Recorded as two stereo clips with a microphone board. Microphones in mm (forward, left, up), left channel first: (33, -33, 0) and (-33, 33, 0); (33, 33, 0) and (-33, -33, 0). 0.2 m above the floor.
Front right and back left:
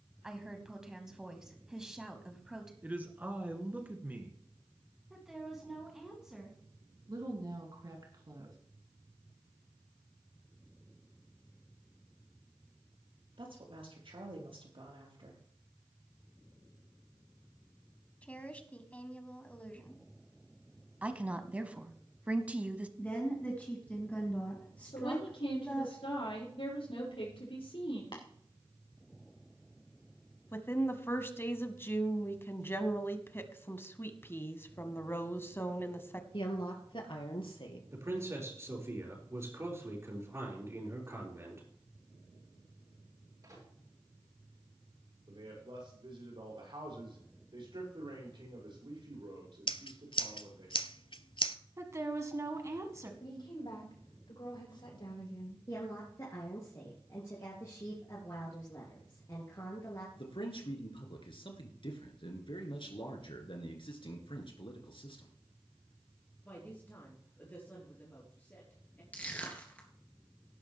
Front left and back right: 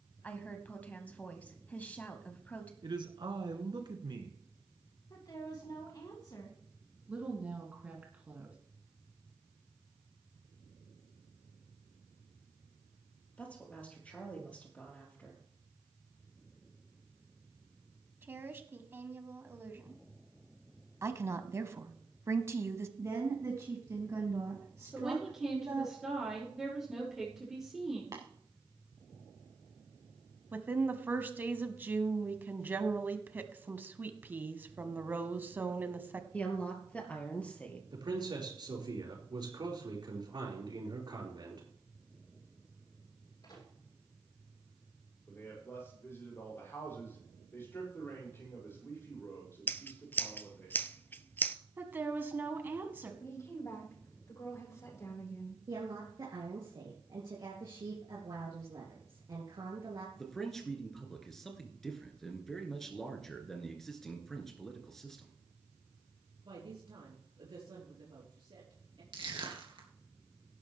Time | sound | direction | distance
0.2 | a woman speaking | 65° left | 1.2 m
2.8 | a man speaking | 155° right | 2.5 m
5.1 | a woman speaking | 50° left | 2.5 m
7.1 | a woman speaking | 155° left | 2.5 m
13.4 | a woman speaking | 120° left | 5 m
18.2 | a woman speaking | 100° right | 1.4 m
21.0 | a woman speaking | 160° right | 1.2 m
23.0 | a woman speaking | 110° right | 2.0 m
24.9 | a woman speaking | 45° right | 5.5 m
28.1 | tapping | 85° right | 3 m
30.5 | a woman speaking | 85° right | 1.2 m
36.3 | a woman speaking | 30° right | 3.5 m
37.9 | a man speaking | 165° right | 4.5 m
43.4 | a microwave | 85° left | 8.5 m
45.3 | a man speaking | 110° left | 7.5 m
49.7 | scissors | 25° right | 0.7 m
51.8 | a woman speaking | 170° left | 1.7 m
53.2 | a woman speaking | 10° right | 8 m
55.7 | a woman speaking | 95° right | 3.5 m
60.2 | a man speaking | 40° right | 2.5 m
66.5 | a woman speaking | 115° right | 4 m
69.1 | crushing | 120° right | 3 m